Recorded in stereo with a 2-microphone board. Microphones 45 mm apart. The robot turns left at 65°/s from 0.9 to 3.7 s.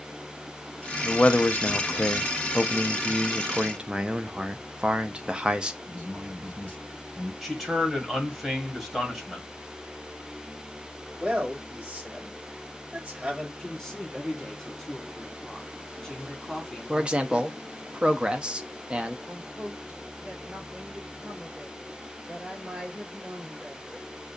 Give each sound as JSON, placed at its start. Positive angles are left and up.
{"t": 1.0, "sound": "a man speaking", "azimuth_deg": 140, "distance_m": 0.6}
{"t": 5.8, "sound": "a man speaking", "side_deg": -40, "distance_m": 4.0}
{"t": 7.4, "sound": "a man speaking", "side_deg": -10, "distance_m": 1.8}
{"t": 11.1, "sound": "a man speaking", "side_deg": -30, "distance_m": 5.0}
{"t": 13.6, "sound": "a man speaking", "side_deg": -5, "distance_m": 1.8}
{"t": 16.9, "sound": "a man speaking", "side_deg": -25, "distance_m": 0.6}
{"t": 19.3, "sound": "a woman speaking", "side_deg": -30, "distance_m": 3.5}